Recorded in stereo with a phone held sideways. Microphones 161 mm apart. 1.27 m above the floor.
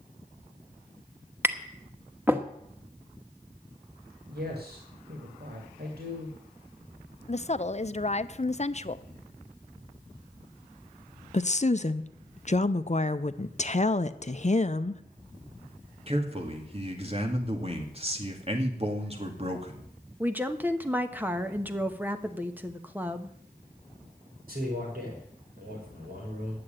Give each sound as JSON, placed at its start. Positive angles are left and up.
{"t": 1.4, "sound": "tapping", "side_deg": -15, "distance_m": 1.2}
{"t": 4.3, "sound": "a woman speaking", "side_deg": -80, "distance_m": 2.5}
{"t": 7.3, "sound": "a woman speaking", "side_deg": 45, "distance_m": 0.5}
{"t": 11.3, "sound": "a woman speaking", "side_deg": 45, "distance_m": 0.7}
{"t": 16.1, "sound": "a man speaking", "side_deg": -40, "distance_m": 2.0}
{"t": 20.2, "sound": "a woman speaking", "side_deg": -10, "distance_m": 1.1}
{"t": 24.5, "sound": "a man speaking", "side_deg": -65, "distance_m": 5.5}